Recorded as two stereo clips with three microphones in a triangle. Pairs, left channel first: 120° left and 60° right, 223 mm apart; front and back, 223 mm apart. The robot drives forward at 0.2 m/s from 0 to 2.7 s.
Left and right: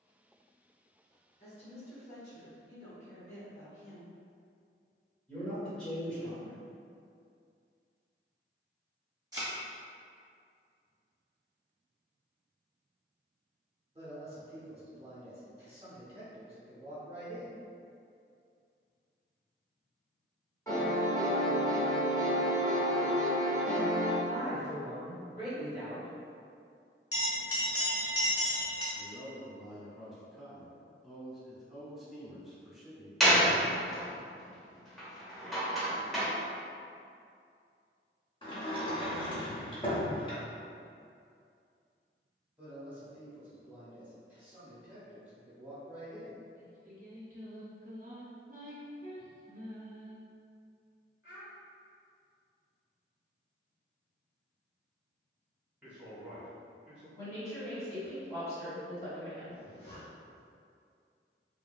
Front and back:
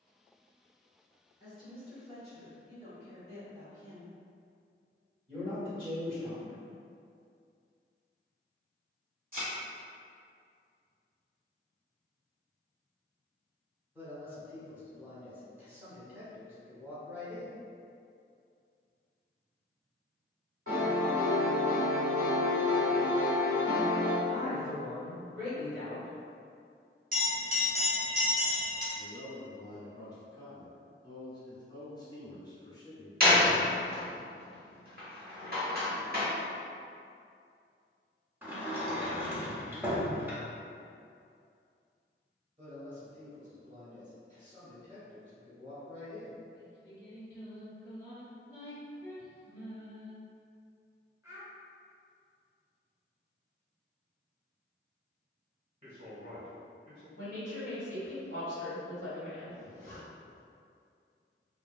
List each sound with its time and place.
1.4 s a woman speaking: 135° left, 1.1 m; by 4.2 s 150° left, 1.2 m
5.3 s a man speaking: 155° right, 1.6 m
9.3 s a thud: 135° right, 1.0 m
13.9 s a man speaking: 105° right, 1.1 m
20.7 s a piano: 165° right, 1.3 m
24.3 s a man speaking: 120° right, 1.1 m
27.1 s a bell: 130° left, 0.9 m
28.9 s a man speaking: 25° left, 0.8 m
33.2 s a door slam: 150° right, 0.8 m
38.4 s a sliding door: 115° left, 0.8 m
42.6 s a man speaking: 140° right, 1.6 m
46.5 s singing: 75° right, 0.7 m
51.2 s a child speaking: 105° left, 1.1 m
55.8 s a man speaking: 145° right, 1.7 m
57.1 s a woman speaking: 170° right, 1.8 m
59.5 s a zipper: 150° left, 1.1 m